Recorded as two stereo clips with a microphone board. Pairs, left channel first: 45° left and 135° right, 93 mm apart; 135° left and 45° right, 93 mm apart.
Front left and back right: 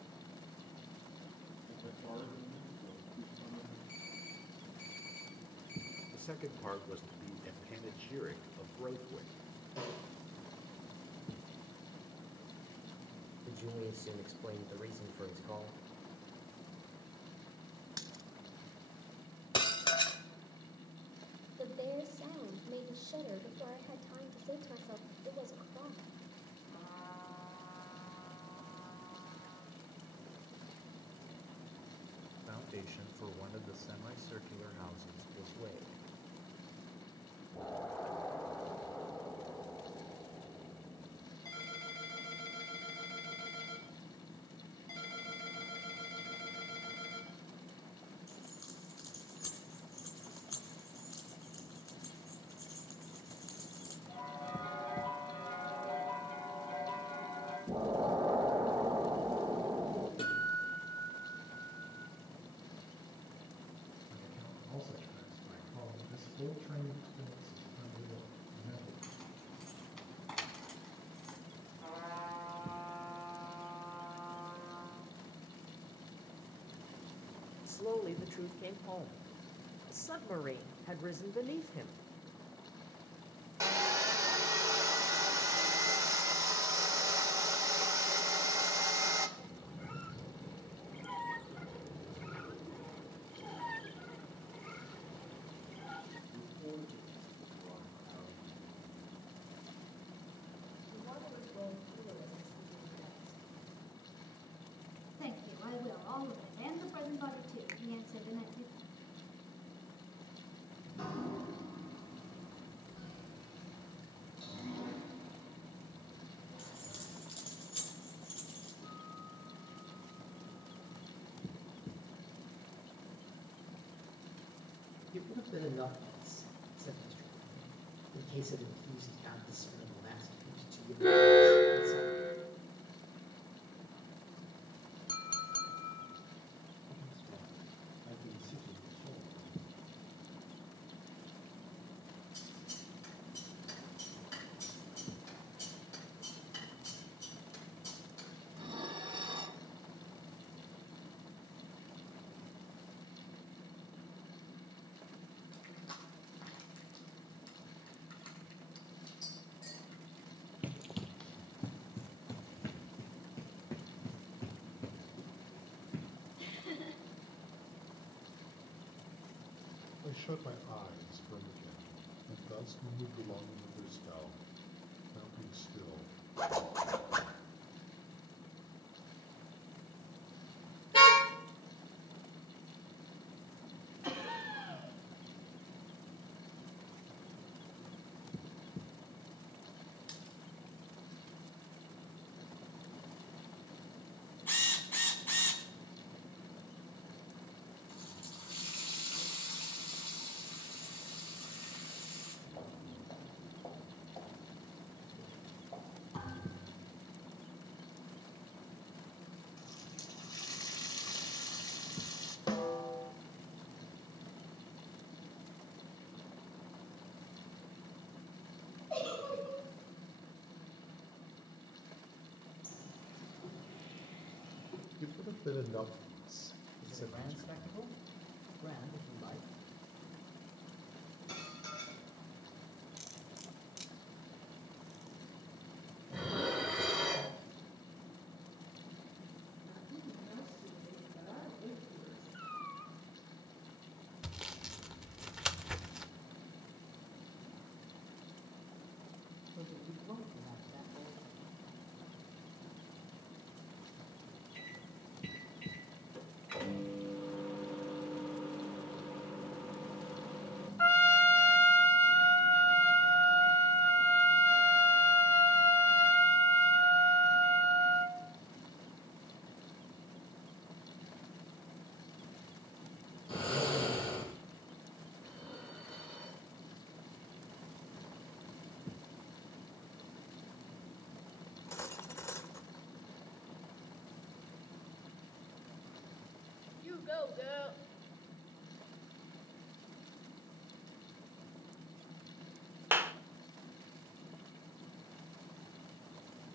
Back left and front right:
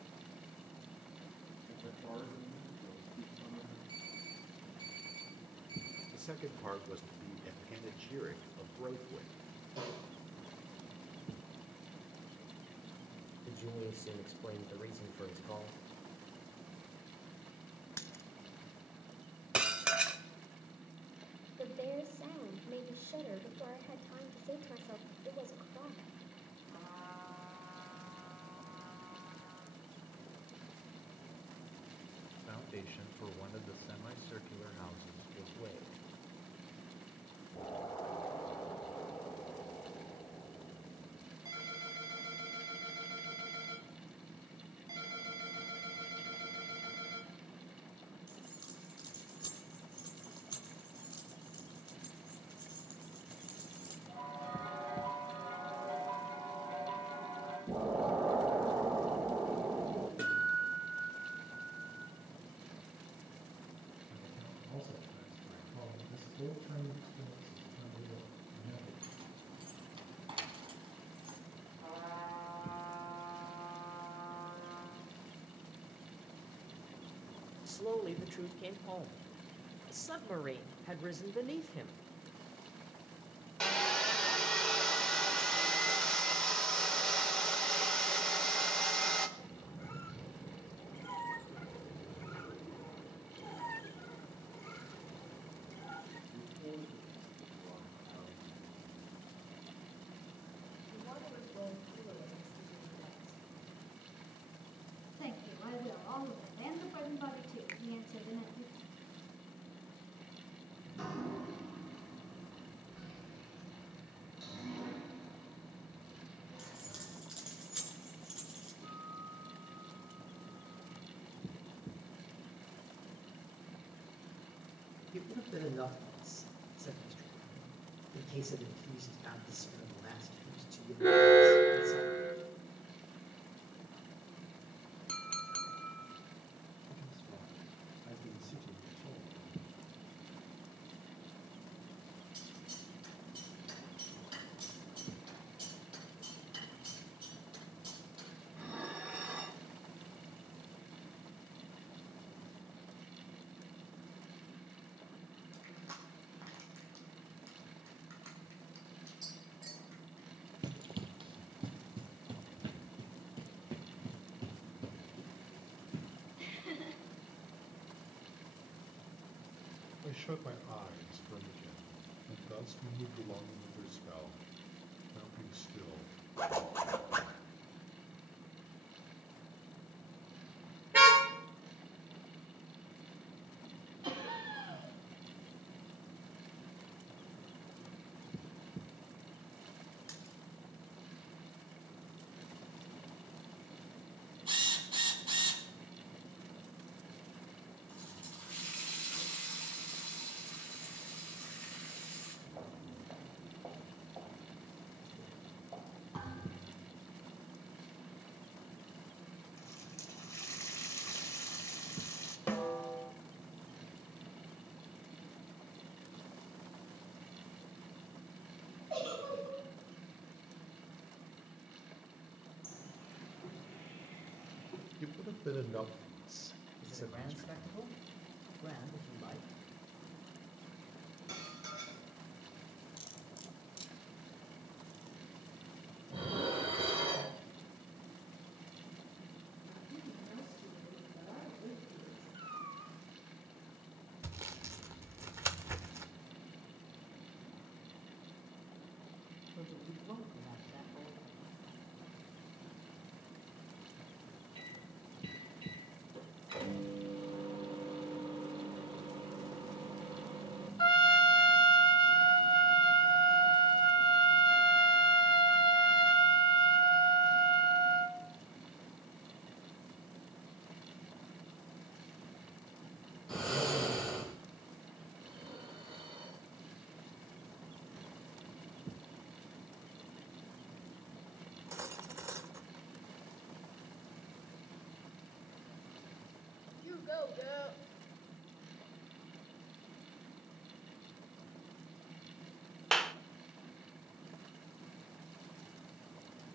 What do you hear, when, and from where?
1.7 s a man speaking: 50° left, 6.5 m
3.9 s an alarm: 20° right, 9 m
6.1 s a man speaking: 10° left, 1.0 m
9.8 s a snare drum: 5° right, 5 m
13.5 s a man speaking: straight behind, 1.3 m
18.0 s a dropped coin: 170° right, 0.5 m
19.5 s dishes clattering: 30° left, 0.9 m
21.6 s a woman speaking: 100° right, 1.4 m
26.7 s a trumpet: 30° left, 3 m
32.5 s a man speaking: 165° right, 0.9 m
37.5 s an explosion: 115° left, 1.9 m
41.5 s a ringtone: straight ahead, 3 m
48.3 s keys jangling: 95° left, 3 m
54.1 s a bell: 5° left, 9.5 m
57.7 s an explosion: 90° right, 2.5 m
60.2 s a guitar: 25° left, 3.5 m
64.1 s a man speaking: 50° right, 3.5 m
69.0 s keys jangling: 40° right, 2 m
71.8 s a trumpet: 15° right, 7.5 m
77.7 s a woman speaking: 45° left, 0.9 m
83.6 s sawing: 150° right, 1.3 m
89.4 s a squeak: 110° left, 0.5 m
96.3 s a man speaking: 10° right, 9 m
100.9 s a woman speaking: 75° left, 6 m
105.2 s a woman speaking: 90° left, 3.5 m
107.7 s a finger snap: 165° right, 0.7 m
110.9 s dripping: 40° left, 7.5 m
116.6 s keys jangling: 40° left, 4 m
118.8 s a guitar: 15° left, 4 m
125.1 s a man speaking: 50° left, 4 m
131.0 s an alarm: 75° left, 4 m
135.1 s a clink: 60° left, 0.6 m
136.9 s a man speaking: 45° left, 3.5 m
142.3 s scissors: 15° right, 7.5 m
148.5 s dishes clattering: 115° right, 1.9 m
155.5 s crushing: 20° left, 3.5 m
159.2 s tapping: straight ahead, 8 m
160.6 s running footsteps: 70° right, 0.6 m; by 166.1 s 5° right, 5 m
166.4 s laughter: 35° left, 4 m
170.0 s a man speaking: 35° left, 1.5 m
176.4 s a zipper: 85° left, 1.3 m
180.9 s a car horn: 25° left, 4.5 m
184.0 s laughter: 60° right, 2.5 m
190.1 s a dropped coin: 80° left, 2.5 m
194.5 s a drill: 20° right, 2.0 m
197.9 s a running tap: 60° left, 4.5 m
202.4 s footsteps: 25° left, 1.4 m; by 206.0 s 15° left, 4.5 m
206.1 s a thud: 30° left, 7 m
209.6 s a running tap: 80° left, 1.1 m
212.5 s a snare drum: 75° left, 1.0 m
218.9 s a giggle: 25° right, 9 m
222.6 s a bird: 70° left, 4 m
225.0 s a man speaking: 45° left, 1.2 m
226.8 s a man speaking: 50° left, 2 m
231.3 s dishes clattering: 5° left, 4.5 m
233.0 s cutlery clinking: 140° left, 1.2 m
236.1 s dishes clattering: 45° right, 4 m
239.7 s a woman speaking: 10° right, 7.5 m
242.3 s a cat meowing: 30° right, 2.5 m
244.2 s sawing: 55° right, 0.7 m
249.6 s a woman speaking: 100° right, 2.0 m
254.6 s a microwave: 30° right, 4 m
260.8 s a trumpet: 110° left, 0.8 m
273.3 s snoring: 50° left, 4.5 m
275.2 s dishes clattering: 35° right, 3.5 m
281.5 s cutlery clinking: straight ahead, 0.5 m
286.8 s a child speaking: 110° left, 1.0 m
292.9 s a clap: 145° right, 0.6 m